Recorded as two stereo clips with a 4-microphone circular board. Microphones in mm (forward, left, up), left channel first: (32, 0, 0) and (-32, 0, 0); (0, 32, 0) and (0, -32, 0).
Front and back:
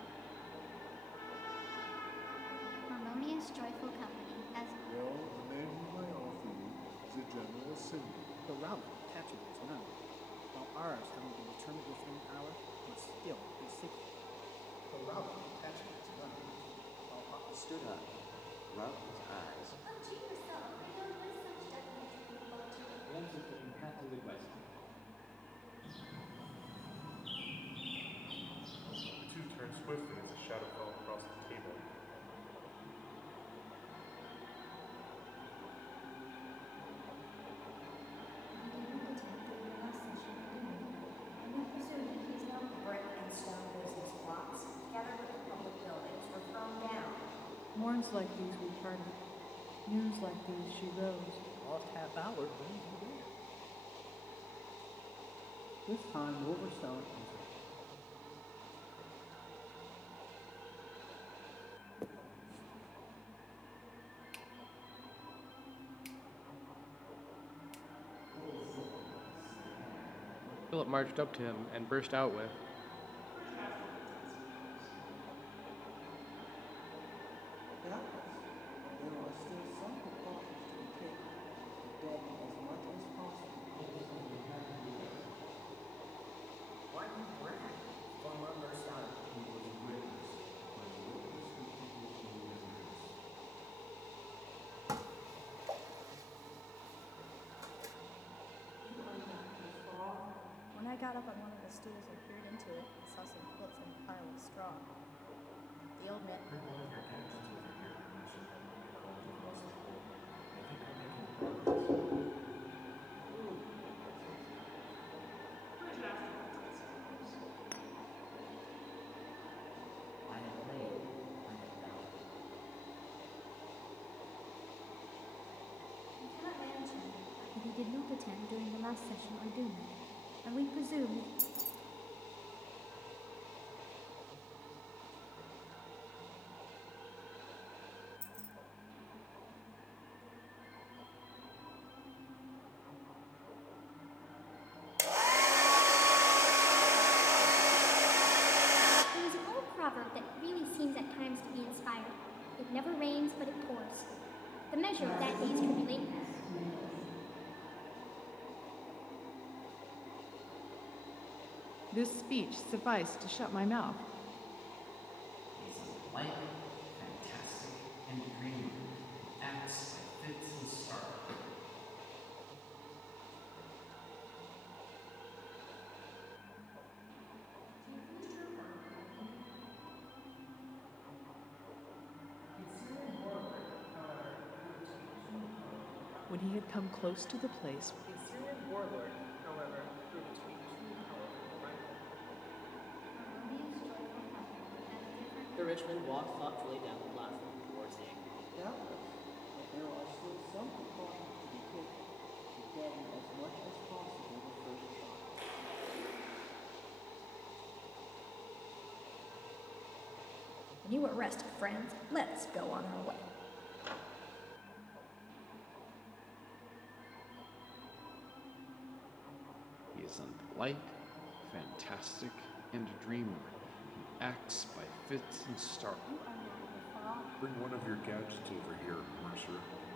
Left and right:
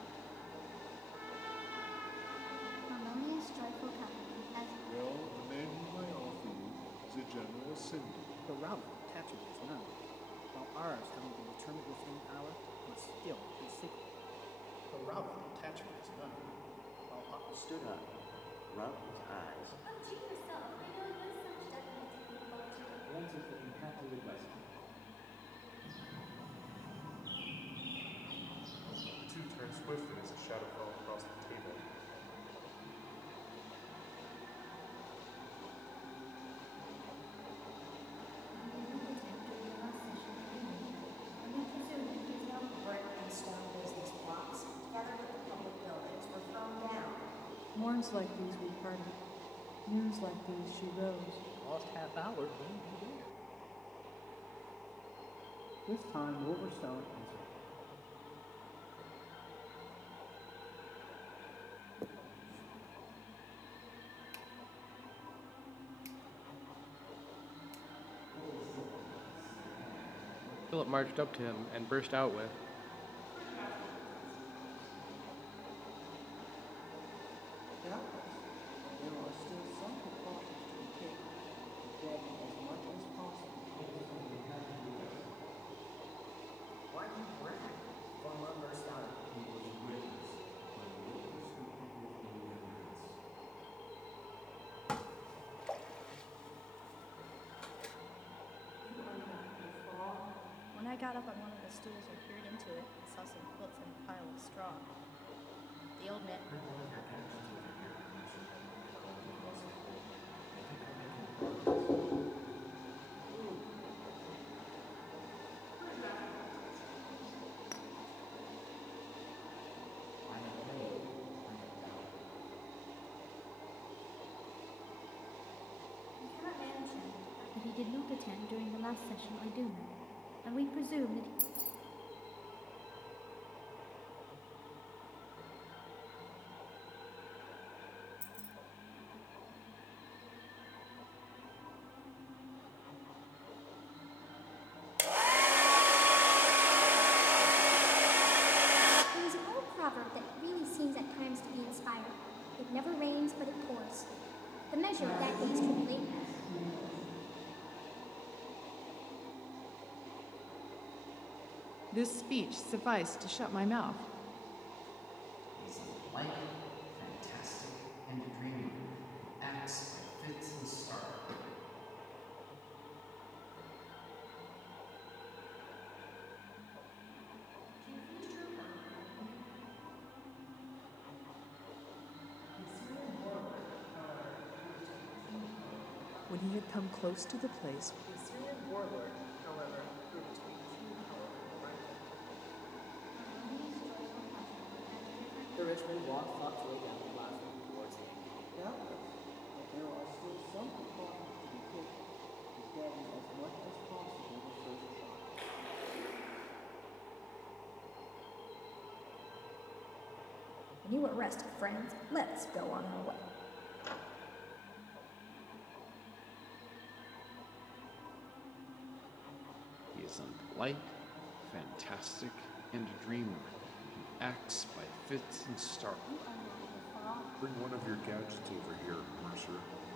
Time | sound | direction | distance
1.1 | a trumpet | 30° right | 3 m
2.9 | a woman speaking | 90° right | 2.0 m
4.8 | a man speaking | 170° left | 1.3 m
8.5 | a man speaking | 135° right | 0.6 m
14.9 | a man speaking | 5° right | 4 m
17.5 | a man speaking | 35° left | 1.9 m
19.9 | a woman speaking | 140° left | 5.5 m
23.1 | a man speaking | 60° right | 1.9 m
25.8 | a bird | 85° right | 3.5 m
29.2 | a man speaking | 55° left | 2.5 m
38.5 | a woman speaking | 150° right | 5 m
42.7 | a woman speaking | 65° right | 5.5 m
47.8 | a woman speaking | 55° left | 1.2 m
51.5 | a man speaking | 30° left | 1.0 m
55.9 | a man speaking | 45° left | 1.0 m
62.0 | a finger snap | 95° right | 0.9 m
68.3 | a man speaking | 135° left | 8.5 m
70.7 | a man speaking | 130° right | 0.5 m
73.3 | a woman speaking | 145° left | 8 m
77.8 | a woman speaking | 170° right | 1.8 m
83.7 | a man speaking | 175° left | 7 m
86.9 | a man speaking | 125° left | 3.5 m
89.3 | a man speaking | 135° right | 8 m
94.9 | dishes clattering | 165° left | 0.7 m
98.8 | a woman speaking | 140° left | 3.5 m
100.7 | a woman speaking | 10° left | 1.1 m
106.5 | a man speaking | 45° left | 5.5 m
111.4 | knocking | 150° left | 1.1 m
113.3 | a man speaking | 130° right | 3 m
115.8 | a woman speaking | 90° left | 7.5 m
117.7 | a clink | 55° left | 0.7 m
120.3 | a man speaking | 60° left | 8 m
126.2 | a woman speaking | 35° left | 4 m
127.5 | a woman speaking | 145° left | 1.3 m
131.4 | keys jangling | 160° right | 0.5 m
138.2 | keys jangling | 135° left | 0.7 m
145.0 | a hair dryer | 145° right | 1.1 m
149.1 | a woman speaking | 60° right | 1.9 m
155.0 | a woman speaking | 165° left | 8.5 m
161.9 | a woman speaking | 25° right | 0.7 m
165.6 | a man speaking | 55° left | 7.5 m
171.3 | a drawer | 65° right | 5.5 m
177.8 | a woman speaking | 175° left | 6 m
182.6 | a woman speaking | 115° left | 4 m
186.3 | a woman speaking | 65° left | 0.7 m
188.1 | a woman speaking | 115° left | 2.5 m
193.2 | a woman speaking | 120° right | 4.5 m
195.6 | a man speaking | 100° left | 2.5 m
198.6 | a woman speaking | 110° right | 1.6 m
205.3 | a splash | 155° left | 9.5 m
210.8 | a woman speaking | 80° left | 1.5 m
213.8 | a microwave | 130° left | 1.3 m
219.9 | a man speaking | 145° right | 0.5 m
226.1 | a woman speaking | 115° left | 2 m
227.4 | a man speaking | 55° right | 1.5 m